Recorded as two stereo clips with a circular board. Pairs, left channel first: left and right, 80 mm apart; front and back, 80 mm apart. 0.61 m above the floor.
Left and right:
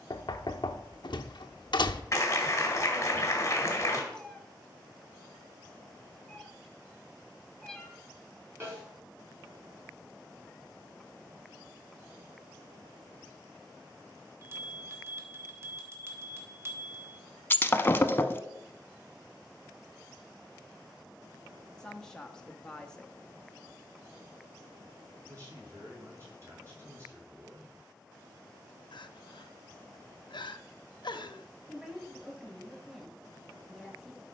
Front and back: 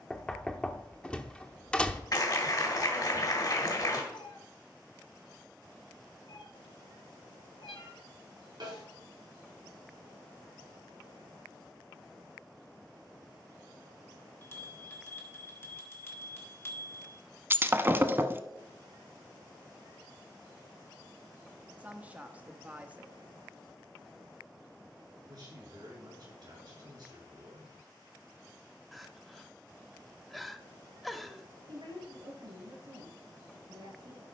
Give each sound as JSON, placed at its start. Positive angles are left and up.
{"t": 0.1, "sound": "knocking", "azimuth_deg": 75, "distance_m": 0.7}
{"t": 2.1, "sound": "a clap", "azimuth_deg": 35, "distance_m": 2.0}
{"t": 4.1, "sound": "a cat meowing", "azimuth_deg": 10, "distance_m": 1.4}
{"t": 8.6, "sound": "a snare drum", "azimuth_deg": -150, "distance_m": 5.0}
{"t": 14.4, "sound": "a bell", "azimuth_deg": -50, "distance_m": 1.5}
{"t": 17.5, "sound": "breaking glass", "azimuth_deg": 135, "distance_m": 0.6}
{"t": 21.8, "sound": "a woman speaking", "azimuth_deg": 150, "distance_m": 0.8}
{"t": 25.3, "sound": "a man speaking", "azimuth_deg": -145, "distance_m": 5.5}
{"t": 28.9, "sound": "crying", "azimuth_deg": 90, "distance_m": 0.6}
{"t": 31.7, "sound": "a woman speaking", "azimuth_deg": -175, "distance_m": 4.5}